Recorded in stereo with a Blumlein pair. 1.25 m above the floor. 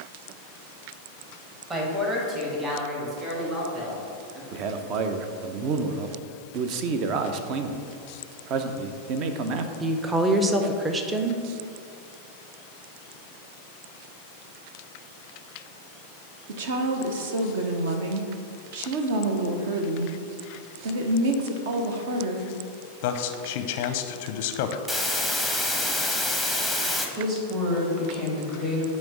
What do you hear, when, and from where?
1.7 s a woman speaking: 25° right, 1.6 m
4.5 s a man speaking: 40° right, 0.6 m
9.8 s a woman speaking: 15° right, 0.7 m
16.5 s a woman speaking: 55° right, 0.9 m
23.0 s a man speaking: 50° left, 0.5 m
24.9 s a hiss: 5° right, 0.9 m
27.2 s a woman speaking: 35° right, 2.5 m